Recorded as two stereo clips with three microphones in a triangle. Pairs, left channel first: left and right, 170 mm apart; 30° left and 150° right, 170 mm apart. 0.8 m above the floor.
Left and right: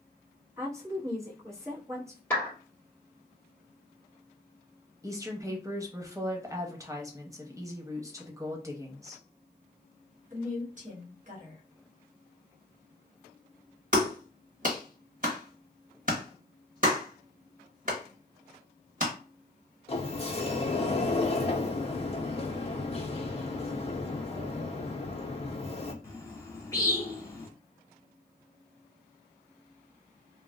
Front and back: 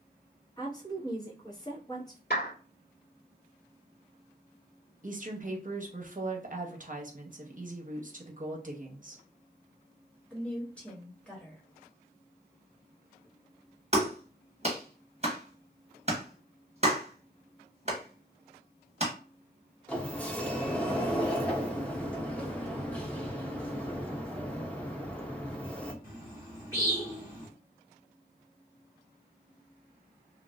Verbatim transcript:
Absolute Music was sent once. Eastern papers were full of advertisements of easy routes to the gold diggings. The New Tin Gutter.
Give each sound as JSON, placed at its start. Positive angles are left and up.
{"t": 0.6, "sound": "a woman speaking", "azimuth_deg": -25, "distance_m": 1.1}
{"t": 2.3, "sound": "a clap", "azimuth_deg": 10, "distance_m": 2.0}
{"t": 5.0, "sound": "a woman speaking", "azimuth_deg": -155, "distance_m": 0.7}
{"t": 10.3, "sound": "a woman speaking", "azimuth_deg": -50, "distance_m": 1.2}
{"t": 13.9, "sound": "a clap", "azimuth_deg": -110, "distance_m": 1.2}
{"t": 19.9, "sound": "a sliding door", "azimuth_deg": 105, "distance_m": 0.6}
{"t": 26.0, "sound": "a bird", "azimuth_deg": 150, "distance_m": 1.1}